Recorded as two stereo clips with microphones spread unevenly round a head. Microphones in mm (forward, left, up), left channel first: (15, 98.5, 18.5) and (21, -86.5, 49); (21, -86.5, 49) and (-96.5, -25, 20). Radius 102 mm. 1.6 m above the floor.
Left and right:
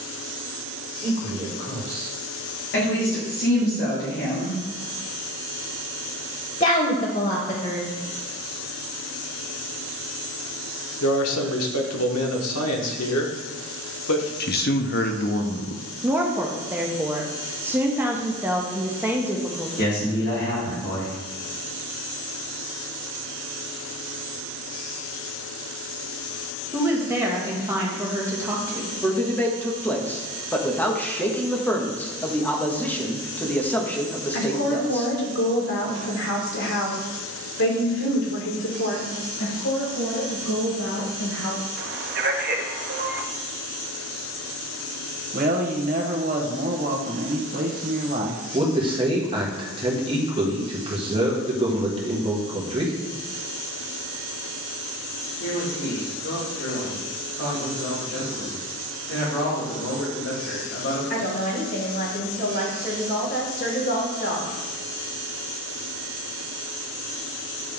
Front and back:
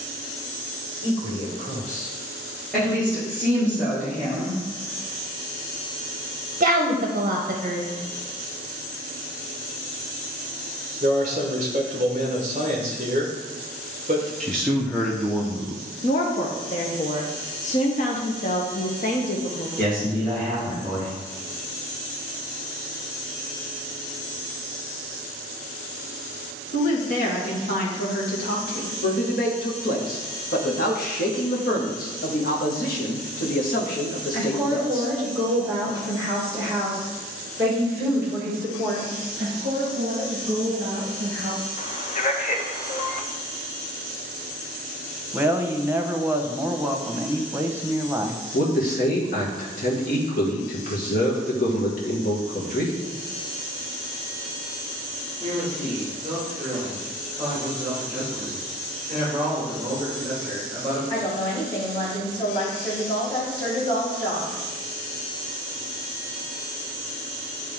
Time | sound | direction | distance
1.0 | a man speaking | 25° right | 2.5 m
2.7 | a woman speaking | 55° left | 1.7 m
6.6 | a woman speaking | 145° left | 0.7 m
11.0 | a man speaking | 90° left | 0.9 m
14.4 | a man speaking | 50° left | 0.7 m
16.0 | a woman speaking | 15° right | 0.7 m
19.8 | a man speaking | 55° left | 3 m
26.7 | a woman speaking | 15° right | 1.3 m
29.0 | a man speaking | 10° left | 1.0 m
34.3 | a woman speaking | 75° left | 1.9 m
39.4 | a woman speaking | 100° left | 1.2 m
41.8 | a man speaking | 50° right | 1.0 m
45.3 | a man speaking | 125° right | 0.9 m
48.5 | a man speaking | 25° right | 1.4 m
55.4 | a man speaking | 70° left | 2.0 m
61.1 | a woman speaking | 50° left | 2 m